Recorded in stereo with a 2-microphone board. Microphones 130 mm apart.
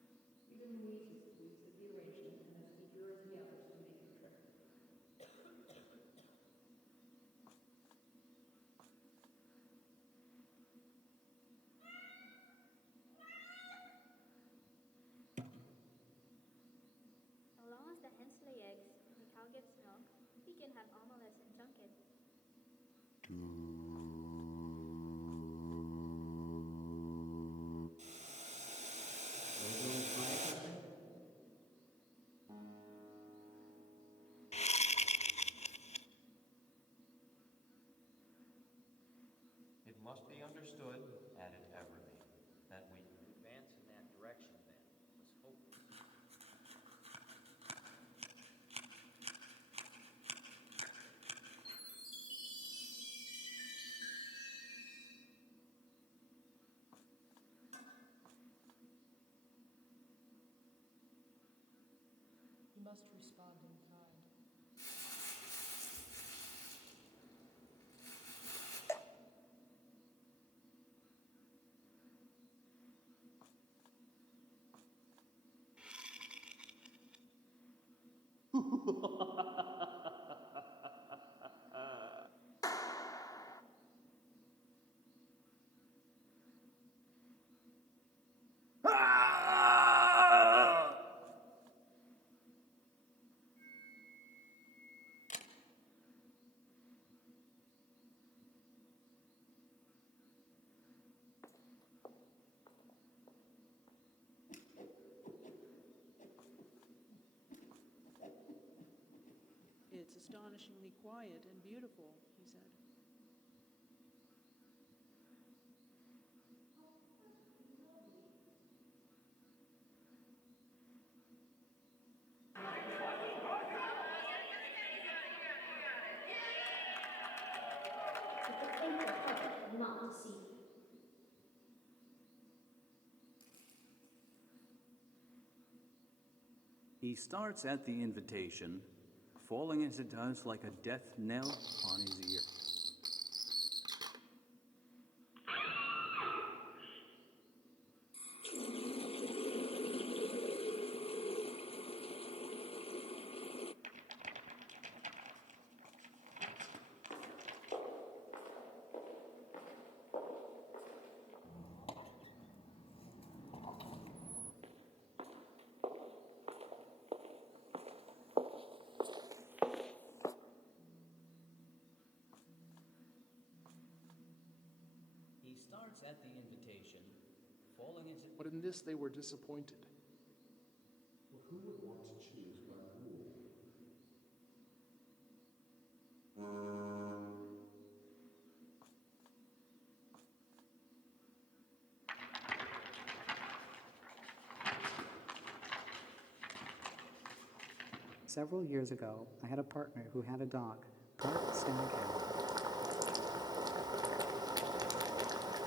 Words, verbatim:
You can release his tweets of the arrangement and then speak yours and the others to make your trip. As long as the hens lay eggs and the cow gives milk, we can have omelets and junket. It must be understood, added Everly, that we advance in that direction then. Let's hope. You must respond in kind. It's astonishingly quiet and beautiful, he said. But the thing that not to see. He starts at the invitation, falling as it does like a death knell on his ear. He starts at the invitation, falling into... But in this they were disappointed. Well, who would want to choose Black Wool? Several years ago, I had a partner who had a dog, Black Stag Hound.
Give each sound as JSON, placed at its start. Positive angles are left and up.
{"t": 0.5, "sound": "a woman speaking", "side_deg": 80, "distance_m": 10.0}
{"t": 5.2, "sound": "a cough", "side_deg": 60, "distance_m": 3.0}
{"t": 11.8, "sound": "a cat meowing", "side_deg": 60, "distance_m": 5.5}
{"t": 15.4, "sound": "a thud", "side_deg": -75, "distance_m": 2.0}
{"t": 17.6, "sound": "a woman speaking", "side_deg": 15, "distance_m": 1.7}
{"t": 23.2, "sound": "singing", "side_deg": 80, "distance_m": 1.0}
{"t": 28.0, "sound": "boiling", "side_deg": -70, "distance_m": 4.0}
{"t": 29.5, "sound": "a man speaking", "side_deg": 65, "distance_m": 6.5}
{"t": 32.5, "sound": "a guitar", "side_deg": -30, "distance_m": 7.5}
{"t": 34.5, "sound": "a whoosh", "side_deg": 55, "distance_m": 0.5}
{"t": 39.9, "sound": "a man speaking", "side_deg": 10, "distance_m": 4.0}
{"t": 43.2, "sound": "a man speaking", "side_deg": 10, "distance_m": 3.0}
{"t": 45.7, "sound": "scissors", "side_deg": -55, "distance_m": 3.0}
{"t": 51.6, "sound": "a chime", "side_deg": 40, "distance_m": 10.0}
{"t": 57.7, "sound": "dishes clattering", "side_deg": -60, "distance_m": 5.0}
{"t": 62.8, "sound": "a woman speaking", "side_deg": -45, "distance_m": 2.5}
{"t": 64.8, "sound": "crumpling", "side_deg": 30, "distance_m": 9.0}
{"t": 68.9, "sound": "dripping", "side_deg": 20, "distance_m": 0.7}
{"t": 75.8, "sound": "a whoosh", "side_deg": -10, "distance_m": 1.5}
{"t": 78.5, "sound": "laughter", "side_deg": -35, "distance_m": 0.8}
{"t": 82.6, "sound": "a clap", "side_deg": 25, "distance_m": 1.0}
{"t": 88.8, "sound": "a scream", "side_deg": -25, "distance_m": 0.8}
{"t": 93.6, "sound": "a flute", "side_deg": -80, "distance_m": 7.5}
{"t": 95.3, "sound": "a camera shutter", "side_deg": 75, "distance_m": 1.4}
{"t": 101.4, "sound": "footsteps", "side_deg": 20, "distance_m": 0.5}
{"t": 104.5, "sound": "a whoosh", "side_deg": 80, "distance_m": 2.5}
{"t": 109.9, "sound": "a woman speaking", "side_deg": -5, "distance_m": 0.9}
{"t": 116.7, "sound": "a woman speaking", "side_deg": -20, "distance_m": 8.0}
{"t": 122.5, "sound": "a shout", "side_deg": 20, "distance_m": 6.0}
{"t": 128.5, "sound": "a woman speaking", "side_deg": 60, "distance_m": 3.0}
{"t": 133.4, "sound": "crushing", "side_deg": 40, "distance_m": 9.5}
{"t": 137.0, "sound": "a man speaking", "side_deg": -20, "distance_m": 0.7}
{"t": 141.4, "sound": "cutlery clinking", "side_deg": -30, "distance_m": 0.6}
{"t": 145.4, "sound": "a scream", "side_deg": 10, "distance_m": 6.0}
{"t": 148.1, "sound": "a running tap", "side_deg": 50, "distance_m": 0.5}
{"t": 153.8, "sound": "a rattle", "side_deg": -75, "distance_m": 1.8}
{"t": 157.1, "sound": "footsteps", "side_deg": 70, "distance_m": 8.5}
{"t": 161.4, "sound": "a squeak", "side_deg": 50, "distance_m": 1.5}
{"t": 164.6, "sound": "footsteps", "side_deg": -55, "distance_m": 3.5}
{"t": 170.6, "sound": "a phone buzzing", "side_deg": 75, "distance_m": 6.5}
{"t": 175.4, "sound": "a man speaking", "side_deg": 55, "distance_m": 2.5}
{"t": 178.4, "sound": "a man speaking", "side_deg": 5, "distance_m": 0.8}
{"t": 181.3, "sound": "a man speaking", "side_deg": -65, "distance_m": 9.5}
{"t": 186.3, "sound": "typing on a keyboard", "side_deg": -50, "distance_m": 6.0}
{"t": 192.1, "sound": "a rattle", "side_deg": 10, "distance_m": 4.0}
{"t": 198.3, "sound": "a man speaking", "side_deg": -20, "distance_m": 0.7}
{"t": 201.2, "sound": "boiling", "side_deg": -30, "distance_m": 1.7}